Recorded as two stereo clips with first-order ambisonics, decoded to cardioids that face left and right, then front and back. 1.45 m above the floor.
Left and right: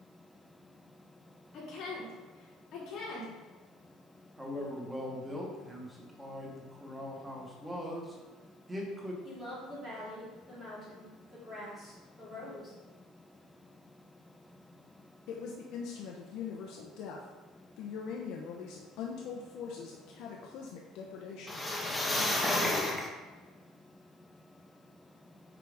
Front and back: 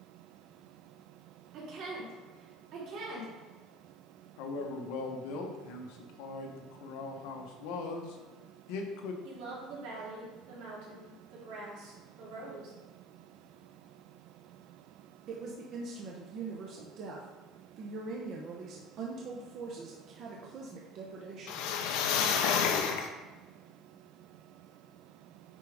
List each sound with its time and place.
1.5 s a woman speaking: 140° left, 3.5 m
4.4 s a man speaking: 10° right, 1.4 m
9.2 s a woman speaking: 165° right, 3.5 m
15.3 s a woman speaking: 130° left, 0.8 m
21.5 s a whoosh: 5° left, 0.8 m